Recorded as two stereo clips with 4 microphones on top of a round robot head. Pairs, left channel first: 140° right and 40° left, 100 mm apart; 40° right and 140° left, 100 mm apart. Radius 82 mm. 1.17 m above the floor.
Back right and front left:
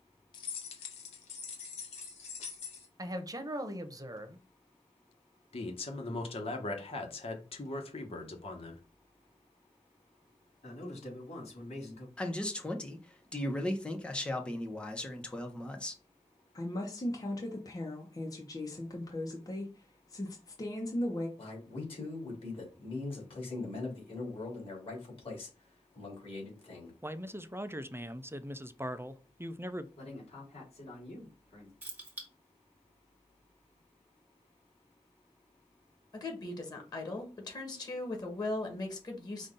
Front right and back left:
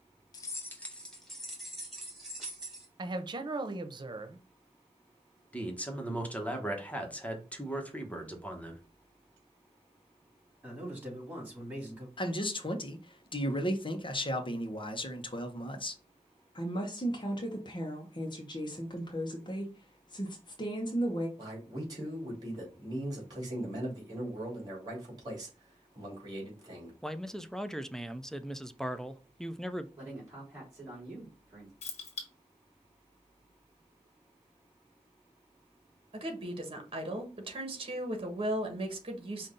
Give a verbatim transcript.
I have generally observed. Indeed, some of the most elaborate hats had two or three birds upon them. I noticed every once when Mason cooked. I'm just twenty. Do you really think I shall be any wiser in twelve months? I must encounter the peril, answered Jason composedly, since it stands in the way. Why, we too would be the means of placing the men of the inner world in their rightful place among created things. Why, Missus Rogers, ma'am, said Missus Bartle, you've never... Letting a top hat sit on you, for instance. A good bee does not idle, but turns to with a will and makes good use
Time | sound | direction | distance
0.3 | keys jangling | 90° right | 0.5 m
3.0 | a man speaking | 95° left | 0.8 m
5.5 | a man speaking | 115° right | 1.2 m
10.6 | a man speaking | 145° right | 3 m
12.2 | a man speaking | 60° right | 1.0 m
16.6 | a woman speaking | 85° right | 0.9 m
21.4 | a man speaking | 170° right | 3 m
27.0 | a man speaking | 40° left | 0.5 m
30.0 | a man speaking | 160° right | 3.5 m
31.8 | keys jangling | 35° right | 1.5 m
36.1 | a woman speaking | 170° left | 1.6 m